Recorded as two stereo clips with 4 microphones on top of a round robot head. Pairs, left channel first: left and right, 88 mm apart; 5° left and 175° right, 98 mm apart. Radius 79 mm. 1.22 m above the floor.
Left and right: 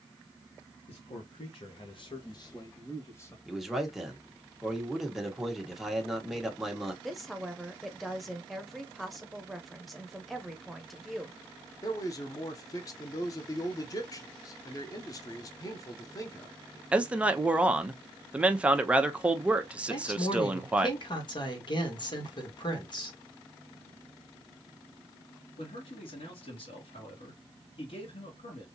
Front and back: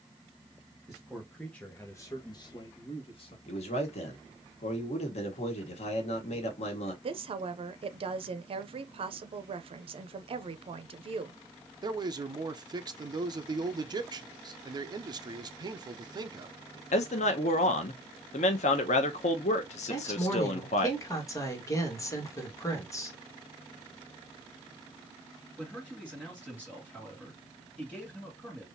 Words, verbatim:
This poor creature had a certain slight root of something. He was right then, or he would have been appointed if I had not made up my mind. This, however, it does in every possible reference and from every point of view. Their ways are more fixed than those of the old Egyptians, and their industry is painful to think of. As the night wore on, the men found it rather cold work to sit Next so morning, still and quiet. King Kansai again sent for the prince. When Hercules announced himself, however, he gave him a permit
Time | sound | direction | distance
0.9 | a man speaking | 100° left | 1.3 m
3.5 | a man speaking | straight ahead | 1.3 m
7.0 | a woman speaking | straight behind | 0.6 m
11.8 | a man speaking | 140° left | 0.6 m
16.9 | a man speaking | 10° right | 0.7 m
19.9 | a woman speaking | 60° left | 1.6 m
25.6 | a man speaking | 105° left | 2 m